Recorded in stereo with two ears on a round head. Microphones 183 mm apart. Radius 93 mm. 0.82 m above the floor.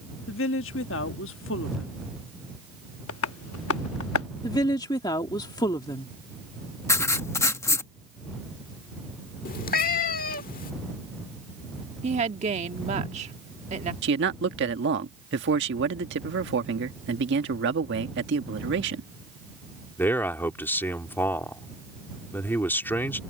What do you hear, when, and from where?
0.3 s a woman speaking: 65° left (ahead or behind)
3.1 s tapping: 75° left (ahead or behind)
4.4 s a woman speaking: 20° left (ahead or behind)
6.9 s writing: 15° left (ahead or behind)
9.4 s a cat meowing: 45° left (ahead or behind)
12.0 s a woman speaking: 35° right (ahead or behind)
14.0 s a man speaking: 60° right (ahead or behind)
20.0 s a man speaking: 10° left (ahead or behind)